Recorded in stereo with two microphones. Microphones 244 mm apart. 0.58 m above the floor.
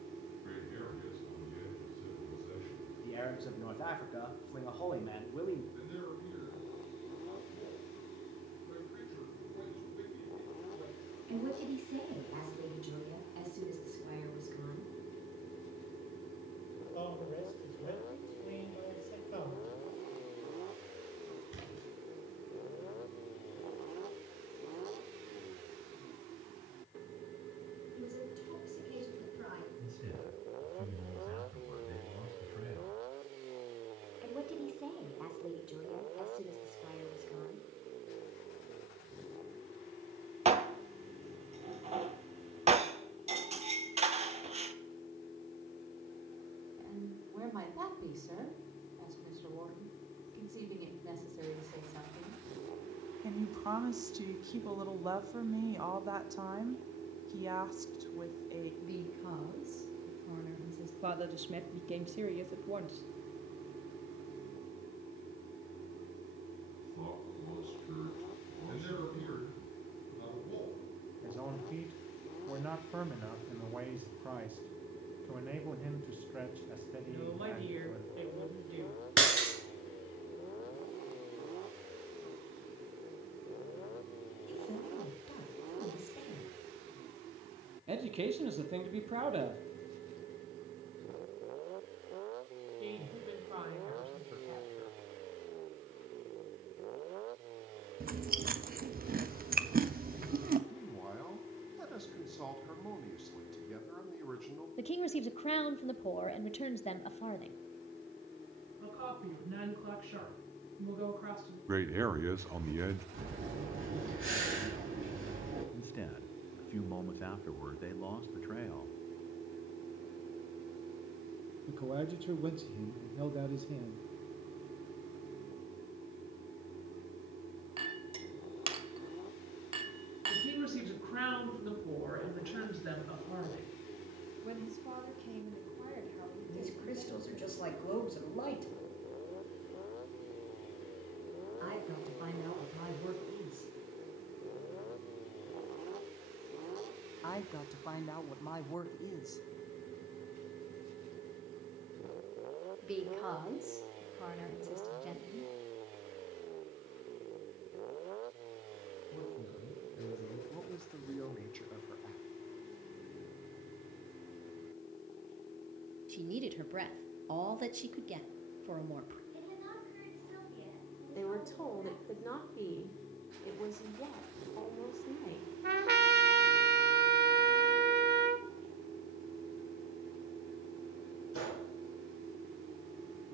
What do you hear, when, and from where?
0.4 s a man speaking: 70° left (ahead or behind), 5 m; by 2.9 s 60° left (ahead or behind), 6.5 m
3.0 s a man speaking: 20° left (ahead or behind), 1.5 m
5.7 s a man speaking: 65° left (ahead or behind), 6.5 m
11.3 s a woman speaking: 70° right (ahead or behind), 5 m
16.9 s a man speaking: 40° left (ahead or behind), 3 m
21.5 s a splash: 60° right (ahead or behind), 4 m
27.9 s a woman speaking: 80° right, 6 m
29.8 s a man speaking: 80° right, 7 m
34.2 s a woman speaking: 5° right (ahead or behind), 1.8 m
40.5 s dishes clattering: 30° right (ahead or behind), 0.9 m
46.8 s a woman speaking: 15° right (ahead or behind), 2 m
53.2 s a woman speaking: 15° right (ahead or behind), 0.9 m
58.8 s a woman speaking: 45° right (ahead or behind), 2 m
61.0 s a woman speaking: 30° right (ahead or behind), 0.8 m
66.8 s a man speaking: 80° right, 5 m
68.7 s a man speaking: 65° left (ahead or behind), 6.5 m
71.2 s a man speaking: 5° right (ahead or behind), 1.0 m
77.1 s a woman speaking: 70° right (ahead or behind), 2.5 m
79.2 s breaking glass: 70° left (ahead or behind), 2.5 m
84.5 s a woman speaking: 25° left (ahead or behind), 3 m
87.9 s a man speaking: 25° right (ahead or behind), 0.9 m
92.8 s a woman speaking: 25° right (ahead or behind), 1.8 m
98.0 s chewing: 40° right (ahead or behind), 0.8 m
100.7 s a man speaking: centre (ahead or behind), 1.3 m
104.8 s a woman speaking: 30° left (ahead or behind), 0.6 m
108.8 s a woman speaking: 80° right, 6 m
111.7 s a man speaking: 10° right (ahead or behind), 0.6 m
113.1 s breathing: 60° right (ahead or behind), 4 m
115.7 s a man speaking: 10° left (ahead or behind), 0.6 m
121.7 s a man speaking: 25° right (ahead or behind), 0.7 m
127.8 s a clink: 25° right (ahead or behind), 0.9 m
130.3 s a woman speaking: 80° right, 6.5 m
134.4 s a woman speaking: 30° right (ahead or behind), 1.5 m
136.5 s a man speaking: 40° left (ahead or behind), 2.5 m
141.6 s a man speaking: 60° right (ahead or behind), 2 m
147.2 s a man speaking: 15° left (ahead or behind), 0.6 m
152.8 s a woman speaking: 5° right (ahead or behind), 1.5 m
159.1 s a man speaking: 75° left (ahead or behind), 3 m
160.5 s a man speaking: 5° left (ahead or behind), 1.0 m
166.1 s a woman speaking: 35° right (ahead or behind), 1.0 m
169.3 s a woman speaking: 65° right (ahead or behind), 5.5 m
171.2 s a woman speaking: 10° left (ahead or behind), 1.7 m
175.6 s a trumpet: 45° right (ahead or behind), 0.8 m
181.3 s a gunshot: 75° left (ahead or behind), 3.5 m